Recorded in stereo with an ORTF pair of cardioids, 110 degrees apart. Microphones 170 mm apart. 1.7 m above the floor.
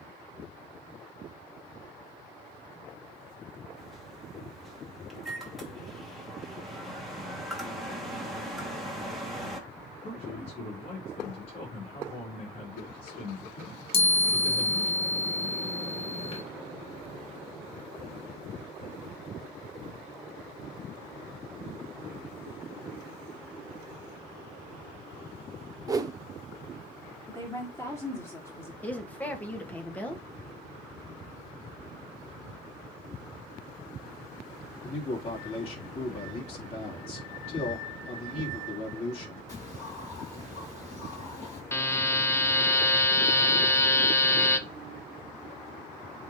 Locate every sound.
3.8 s a microwave: straight ahead, 2.5 m
10.0 s a man speaking: 45° left, 3.5 m
13.9 s a chime: 35° left, 1.8 m
25.9 s a whoosh: 20° right, 0.8 m
27.3 s a woman speaking: 15° left, 4.5 m
28.8 s a woman speaking: 10° left, 1.8 m
34.8 s a man speaking: 35° left, 3.5 m
39.5 s a bird: 20° left, 5 m
41.7 s a buzzer: 15° left, 0.9 m